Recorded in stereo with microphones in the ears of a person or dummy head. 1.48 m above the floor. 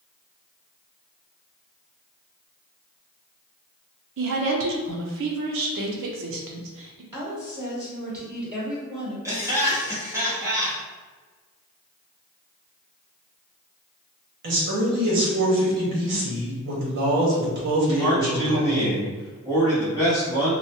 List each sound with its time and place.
4.2 s a woman speaking: 65° right (ahead or behind), 0.6 m
7.1 s a woman speaking: 10° right (ahead or behind), 0.9 m
9.2 s laughter: 15° right (ahead or behind), 1.0 m
14.4 s a woman speaking: 60° right (ahead or behind), 1.3 m
17.9 s a man speaking: 20° right (ahead or behind), 1.3 m